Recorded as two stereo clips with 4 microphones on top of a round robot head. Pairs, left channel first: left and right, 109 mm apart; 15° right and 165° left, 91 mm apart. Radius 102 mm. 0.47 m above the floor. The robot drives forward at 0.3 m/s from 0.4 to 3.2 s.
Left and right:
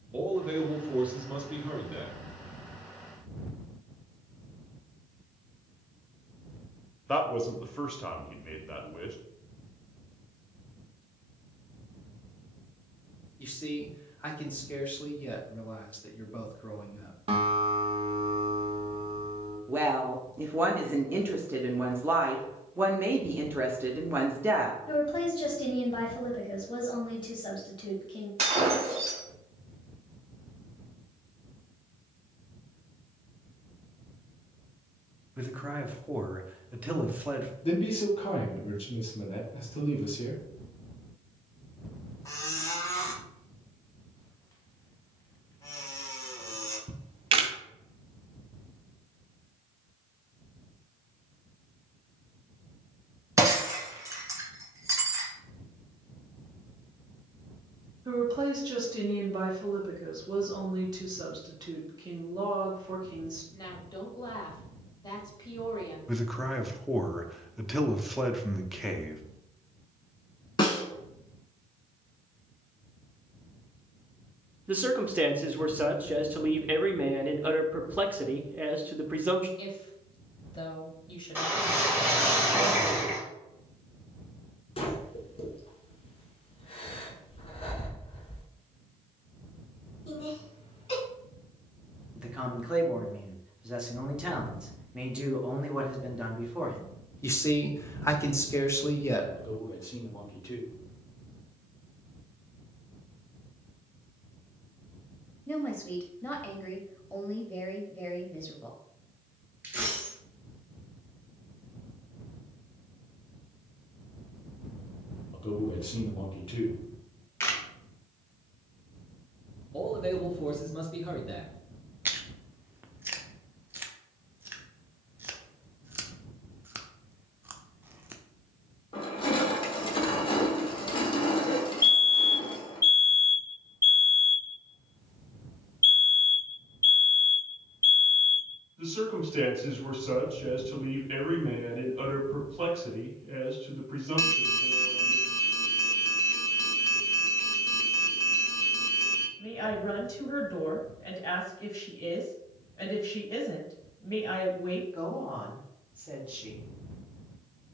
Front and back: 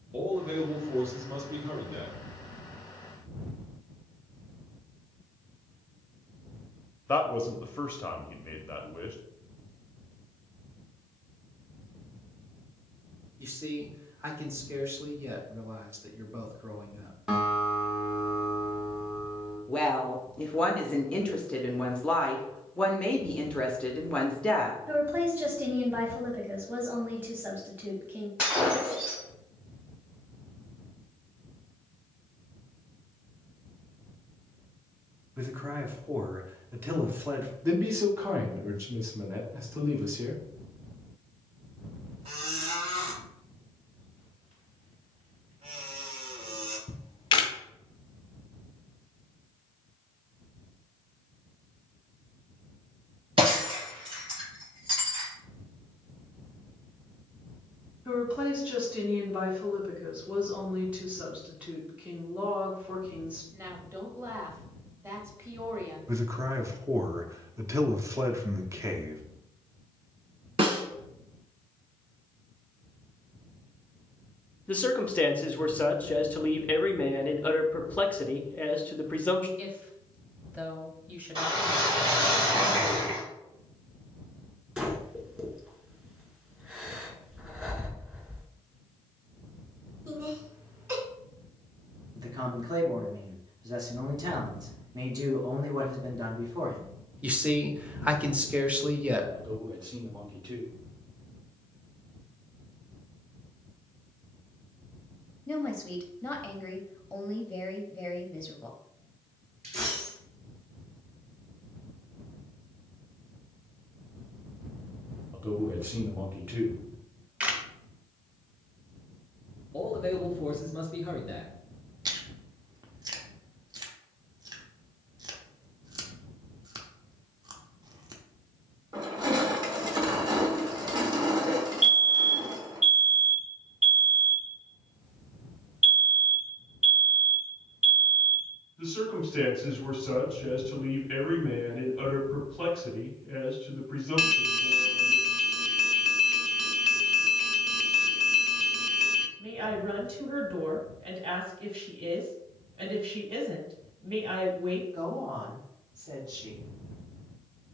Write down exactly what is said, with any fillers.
All available forces must be hurried at. That wasn't the first time he'd made that wish. You see, I can scarcely yet realize that you're both growing up. Well, if one isn't interested in one's life, one may be interested in one's death. To replace Justinian by Philippicus was only to substitute King. With a cry of horror, Attila fled. Then be so kind, urged Miss Manette, as to leave us here. To replace Justinian by Philippicus was only to substitute King Log for King. Now don't laugh. That's Peoria. With a cry of horror, Attila fled from the cave. The circumstances were such as to leave every man in utter perplexity as to the presumption. If, though, you should not. The common claymore man, possessing only talents, may do only what has been done before him. You see, I can scarcely yet. Oh, I'd seen the monkey too. No, my sweet, not angry, only very, very miserable. Oh, I'd seen the monkey too. All available forces must be hurried there. The circumstances were such as to leave every man in utter perplexity as to the presumption. May I run to her door and ask if she is? And if she isn't, may I wait? Go on, said she.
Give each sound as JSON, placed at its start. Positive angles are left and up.
{"t": 0.1, "sound": "a man speaking", "azimuth_deg": -145, "distance_m": 1.0}
{"t": 7.1, "sound": "a man speaking", "azimuth_deg": 10, "distance_m": 0.7}
{"t": 13.4, "sound": "a man speaking", "azimuth_deg": 150, "distance_m": 1.0}
{"t": 17.3, "sound": "a guitar", "azimuth_deg": -110, "distance_m": 1.0}
{"t": 19.7, "sound": "a woman speaking", "azimuth_deg": -70, "distance_m": 0.7}
{"t": 24.9, "sound": "a woman speaking", "azimuth_deg": 105, "distance_m": 1.3}
{"t": 28.4, "sound": "breaking glass", "azimuth_deg": -115, "distance_m": 1.8}
{"t": 35.4, "sound": "a man speaking", "azimuth_deg": -150, "distance_m": 0.8}
{"t": 37.6, "sound": "a man speaking", "azimuth_deg": 110, "distance_m": 1.5}
{"t": 42.2, "sound": "a squeak", "azimuth_deg": 155, "distance_m": 1.0}
{"t": 46.9, "sound": "a camera shutter", "azimuth_deg": -50, "distance_m": 0.5}
{"t": 53.4, "sound": "breaking glass", "azimuth_deg": -155, "distance_m": 1.7}
{"t": 58.0, "sound": "a woman speaking", "azimuth_deg": -120, "distance_m": 1.6}
{"t": 63.5, "sound": "a woman speaking", "azimuth_deg": 120, "distance_m": 1.6}
{"t": 66.1, "sound": "a man speaking", "azimuth_deg": -175, "distance_m": 0.7}
{"t": 70.6, "sound": "a snare drum", "azimuth_deg": 140, "distance_m": 1.0}
{"t": 74.7, "sound": "a man speaking", "azimuth_deg": -45, "distance_m": 0.7}
{"t": 79.6, "sound": "a woman speaking", "azimuth_deg": 100, "distance_m": 1.1}
{"t": 81.3, "sound": "a whoosh", "azimuth_deg": -160, "distance_m": 2.0}
{"t": 84.8, "sound": "breathing", "azimuth_deg": 90, "distance_m": 1.2}
{"t": 90.1, "sound": "laughter", "azimuth_deg": 110, "distance_m": 1.7}
{"t": 92.2, "sound": "a man speaking", "azimuth_deg": -170, "distance_m": 1.3}
{"t": 97.2, "sound": "a man speaking", "azimuth_deg": 110, "distance_m": 0.8}
{"t": 99.3, "sound": "a man speaking", "azimuth_deg": 145, "distance_m": 1.8}
{"t": 105.5, "sound": "a woman speaking", "azimuth_deg": 35, "distance_m": 0.8}
{"t": 109.6, "sound": "a dropped coin", "azimuth_deg": -160, "distance_m": 0.6}
{"t": 115.3, "sound": "a man speaking", "azimuth_deg": 105, "distance_m": 1.0}
{"t": 116.9, "sound": "a camera shutter", "azimuth_deg": 115, "distance_m": 1.0}
{"t": 119.7, "sound": "a man speaking", "azimuth_deg": 25, "distance_m": 1.3}
{"t": 122.0, "sound": "chewing", "azimuth_deg": -160, "distance_m": 0.6}
{"t": 128.9, "sound": "crushing", "azimuth_deg": 130, "distance_m": 1.0}
{"t": 131.8, "sound": "a fire alarm", "azimuth_deg": 115, "distance_m": 1.8}
{"t": 138.8, "sound": "a man speaking", "azimuth_deg": -100, "distance_m": 1.7}
{"t": 144.2, "sound": "an alarm", "azimuth_deg": 85, "distance_m": 0.5}
{"t": 149.4, "sound": "a woman speaking", "azimuth_deg": 150, "distance_m": 1.9}
{"t": 154.9, "sound": "a woman speaking", "azimuth_deg": -160, "distance_m": 1.6}